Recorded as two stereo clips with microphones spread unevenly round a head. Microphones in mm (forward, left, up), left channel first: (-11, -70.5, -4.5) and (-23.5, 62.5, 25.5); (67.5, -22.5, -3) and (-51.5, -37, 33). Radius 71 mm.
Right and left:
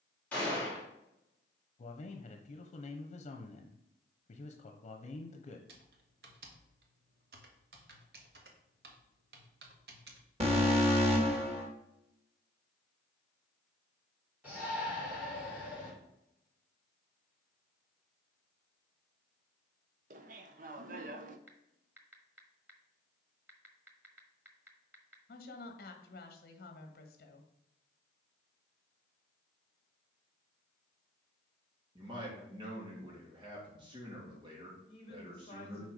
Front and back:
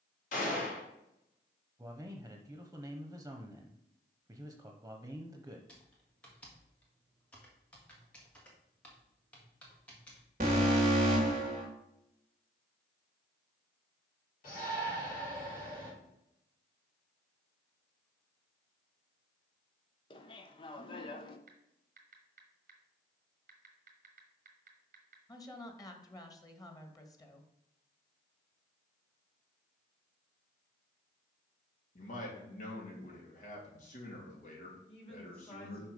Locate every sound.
0.3 s a gunshot: 5° right, 3 m
1.8 s a man speaking: 95° right, 0.8 m
5.7 s typing on a keyboard: 90° left, 1.3 m
10.4 s an alarm: 140° left, 2.0 m
14.4 s a shout: 15° left, 4 m
20.1 s laughter: 55° left, 0.8 m
21.5 s typing on a keyboard: 165° left, 1.2 m
25.3 s a woman speaking: 55° right, 1.4 m
31.9 s a man speaking: 35° left, 2.5 m
34.9 s a woman speaking: 30° right, 3 m